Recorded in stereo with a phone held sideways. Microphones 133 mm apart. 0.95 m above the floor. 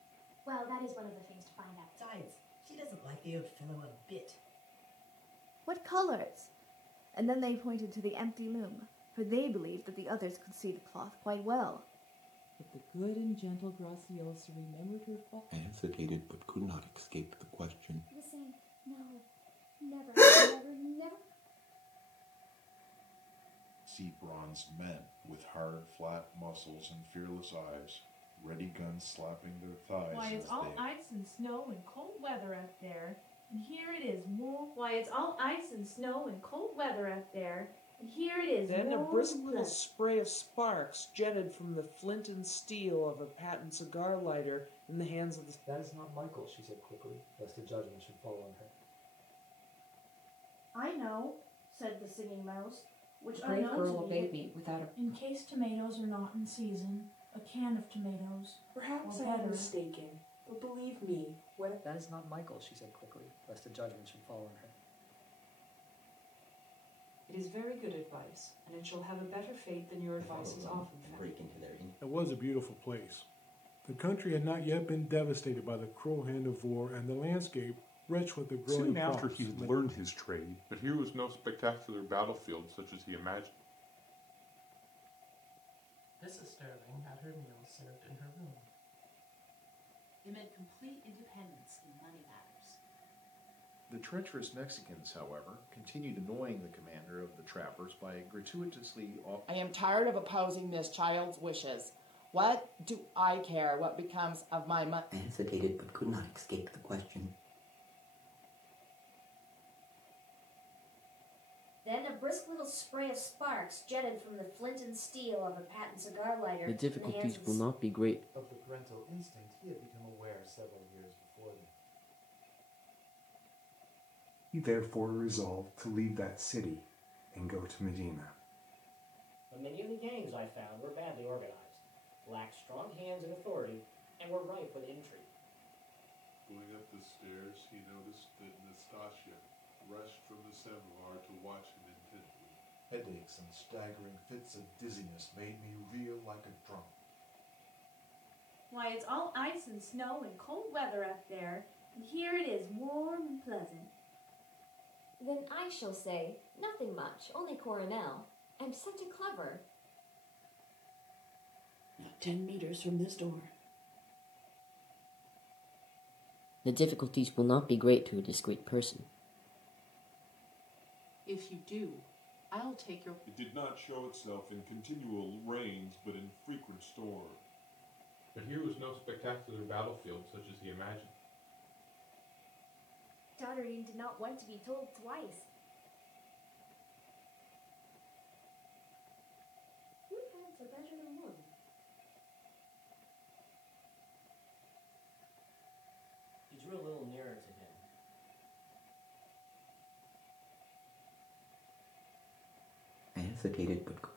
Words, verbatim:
Well, that is one of the things to find out. Besides, she doesn't like the old fellow a bit. What colors? And then they pointed to the empty loom, for they believed that the others could see the cloth quite well. But the good and gentle Graciosa remembered her father. I hesitated, but could not escape the question. The same. No. Never, never, never. See bronzed men with hard, flat muscles and fearless eyes, ready guns slapping their thighs. Why, it's all they... ice and snow and cold weather up there. And here it is, warm. Why, it's all ice and snow and cold weather up there. And here it is, then warm. A brisk little spray of sparks jetted from the flint and steel of a patent cigar lighter in the hands of the... That is not Michael, she said quickly, lest a judgment should fall on her. I know, said the Singing Mouse, which unknown to me... baby without a... In case tomatoes are not in season, a can of tomatoes. Perhaps I am mistaken, but believe me, when... That is not Michael, she said quickly, lest a judgment should fall on her. It is very good advice, and it shall have a better fate than your advice is often found. Break into their inn. It was a beautiful place. The country had not yet been devastated by the cruel hand of war, and the landscape, rich with the growing Soon after crops, he had learned his trade, but here was no spectacular battlefield such as he imagined. Missus Sterling had her meals served in her room. They meant complete independence in money matters. The treacherous Mexicans, however, continued annoying the commander of the trappers by gratuitously offering... I am tired of opposing Miss Child's wishes. What do I care what becomes of my money? I hesitated, but could not escape the question. Then a brisk little spray of sparks jetted from the flint and steel of a patent cigar lighter. The difficulties will not be great. Of the parental instinct he had become aware several years before them. He therefore resolved to leave that city and go to Medina. The many of the gangs I found were badly organized, lacked strong hands and authority, and were ripe with intrigue. Going up the stairs, he noticed that Nastasia rushed from the samovar to watch him intently. Headaches and staggering fits of dizziness made me reel like a drunk. Why, it's all ice and snow and cold weather up there, and here it is, warm and pleasant. Then I shall say, nothing much, only Coronel, and such a clever. Not ten meters from this door. The difficulties will not be great to a discreet person. If you do, I'll take your... It did not show itself in continual rains, but in frequent storms. But here was no spectacular battlefield such as he imagined. Tartarin did not want to be told twice. Two hands are better than one. He drew a little nearer to him. I hesitated, but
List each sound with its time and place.
0.5 s a woman speaking: 30° right (ahead or behind), 4 m
2.0 s a man speaking: 85° right, 4.5 m
5.7 s a woman speaking: 25° right (ahead or behind), 0.6 m
12.6 s a woman speaking: 50° left (ahead or behind), 0.6 m
15.5 s a man speaking: 50° right (ahead or behind), 0.9 m
18.1 s a woman speaking: 40° right (ahead or behind), 1.7 m
20.2 s a gasp: 20° left (ahead or behind), 0.8 m
23.9 s a man speaking: 80° right, 1.4 m
30.1 s a woman speaking: 60° right (ahead or behind), 5 m
34.8 s a woman speaking: 5° left (ahead or behind), 2.5 m
38.7 s a woman speaking: 60° left (ahead or behind), 0.9 m
45.7 s a man speaking: 60° right (ahead or behind), 4.5 m
50.7 s a woman speaking: 10° right (ahead or behind), 2.5 m
53.4 s a woman speaking: 45° right (ahead or behind), 4.5 m
55.0 s a woman speaking: 55° right (ahead or behind), 4.5 m
58.8 s a woman speaking: 40° right (ahead or behind), 4 m
61.8 s a man speaking: centre (ahead or behind), 1.8 m
67.3 s a woman speaking: 65° right (ahead or behind), 6 m
70.2 s a man speaking: 85° right, 4 m
72.0 s a man speaking: 20° left (ahead or behind), 0.9 m
78.7 s a man speaking: 25° left (ahead or behind), 0.9 m
80.7 s a man speaking: 30° right (ahead or behind), 1.1 m
86.2 s a woman speaking: 20° right (ahead or behind), 5.5 m
90.2 s a woman speaking: 70° right (ahead or behind), 6 m
93.9 s a man speaking: 15° right (ahead or behind), 1.3 m
99.5 s a woman speaking: 45° right (ahead or behind), 1.0 m
105.1 s a man speaking: 25° right (ahead or behind), 1.9 m
111.8 s a woman speaking: 50° right (ahead or behind), 4 m
116.7 s a man speaking: 5° left (ahead or behind), 0.5 m
118.3 s a man speaking: 75° right (ahead or behind), 4 m
124.5 s a man speaking: 5° right (ahead or behind), 1.2 m
129.5 s a man speaking: 55° right (ahead or behind), 4 m
136.5 s a man speaking: 60° right (ahead or behind), 5.5 m
142.9 s a man speaking: 45° right (ahead or behind), 4 m
148.7 s a woman speaking: 25° right (ahead or behind), 3 m
155.2 s a woman speaking: 45° left (ahead or behind), 2 m
162.0 s a woman speaking: 85° right, 2 m
166.7 s a man speaking: 45° left (ahead or behind), 0.6 m
171.3 s a woman speaking: 10° left (ahead or behind), 2.0 m
173.3 s a man speaking: 65° left (ahead or behind), 1.8 m
178.3 s a man speaking: 65° right (ahead or behind), 3.5 m
183.4 s a woman speaking: 15° right (ahead or behind), 2.5 m
190.1 s a woman speaking: 50° right (ahead or behind), 3 m
196.5 s a man speaking: 65° right (ahead or behind), 6 m
203.2 s a man speaking: 5° right (ahead or behind), 1.2 m